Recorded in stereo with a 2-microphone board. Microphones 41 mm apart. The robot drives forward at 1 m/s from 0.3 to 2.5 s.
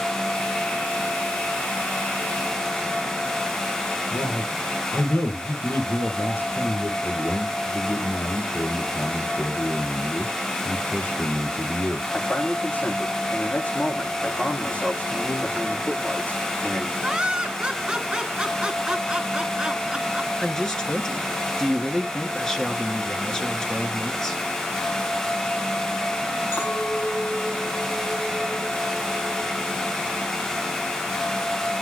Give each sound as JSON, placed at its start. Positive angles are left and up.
{"t": 4.1, "sound": "a man speaking", "side_deg": 70, "distance_m": 4.5}
{"t": 7.0, "sound": "a man speaking", "side_deg": 55, "distance_m": 3.0}
{"t": 12.1, "sound": "a man speaking", "side_deg": 45, "distance_m": 9.5}
{"t": 17.0, "sound": "laughter", "side_deg": -20, "distance_m": 2.0}
{"t": 20.4, "sound": "a man speaking", "side_deg": 15, "distance_m": 2.0}
{"t": 26.5, "sound": "a clink", "side_deg": 80, "distance_m": 5.0}